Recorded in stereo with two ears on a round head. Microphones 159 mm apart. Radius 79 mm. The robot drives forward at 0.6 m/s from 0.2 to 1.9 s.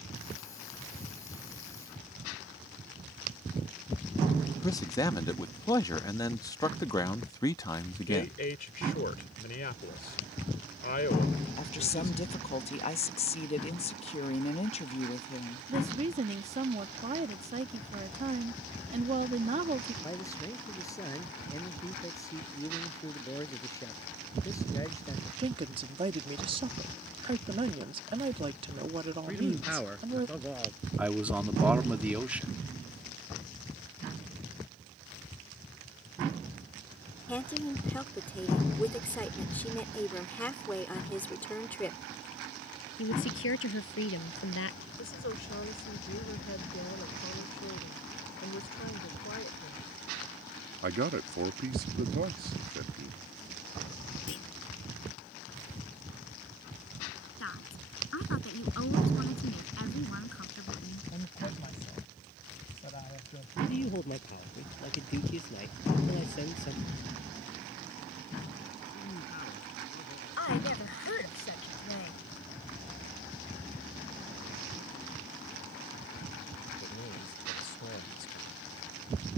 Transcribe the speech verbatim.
Chris examined it with pleasure and then struck the ground three times again. J H Short, Minneapolis, Iowa. After some difficulty, I succeeded in securing an interview with him. This reasoning somewhat quieted Psyche for a time, and while the novelty... By the strength of the sun and the heat that seeped reeling through the doors of the shop, Chris judged that... Jenkins invited me to supper. Tripe and onions, and I'd like to know what it all Freedom means. Power, above all. I was on the bottom of the ocean. Panting and palpitating with excitement, she met Abram halfway on his return trip. He would secure to her freedom from that. Missus O'Shaughnessy drew her head down upon her shoulder and was trying to quiet him. I got it for a piece of advice, said he. Dot, I thought that you always wanted to make everyone comfortable. And of course myself, said I after a... Do you hold my palfrey like a duteous knight until I send something? I never heard of such a thing. It means that the storm is coming.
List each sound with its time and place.
4.6 s a man speaking: 20° left (ahead or behind)
8.1 s a woman speaking: 55° left (ahead or behind)
11.6 s a woman speaking: 35° left (ahead or behind)
15.7 s a woman speaking: 40° right (ahead or behind)
20.0 s a man speaking: 20° left (ahead or behind)
25.4 s a woman speaking: 30° right (ahead or behind)
29.3 s a man speaking: 5° right (ahead or behind)
31.0 s a man speaking: 10° right (ahead or behind)
37.3 s a woman speaking: 10° left (ahead or behind)
43.0 s a woman speaking: 80° left
45.0 s a woman speaking: 75° left (ahead or behind)
50.8 s a man speaking: 55° right (ahead or behind)
54.3 s a clunk: 80° left
57.4 s a woman speaking: 85° left
61.1 s a man speaking: 35° left (ahead or behind)
63.6 s a man speaking: 45° left (ahead or behind)
68.9 s a man speaking: 50° left (ahead or behind)
70.4 s a woman speaking: 80° left
76.8 s a man speaking: 65° left (ahead or behind)